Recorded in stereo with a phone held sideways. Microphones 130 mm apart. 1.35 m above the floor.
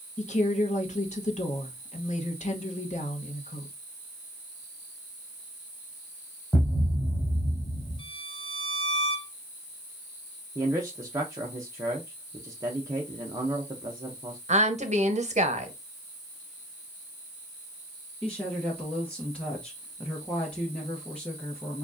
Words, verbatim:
He carried her lightly to the door and laid her tenderly down in a coat. He enriched the structure of his church, which is dedicated in honor of the Blessed Apostle. And to be in disguise. He shuddered at the loathsome touch, but her quietude never forsook her for a moment.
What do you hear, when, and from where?
0.2 s a woman speaking: 55° left (ahead or behind), 1.2 m
6.5 s a thud: 15° left (ahead or behind), 1.3 m
8.0 s a violin: 40° left (ahead or behind), 0.8 m
10.6 s a man speaking: 20° right (ahead or behind), 0.8 m
14.5 s a woman speaking: 55° right (ahead or behind), 1.0 m
18.2 s a woman speaking: 5° left (ahead or behind), 1.1 m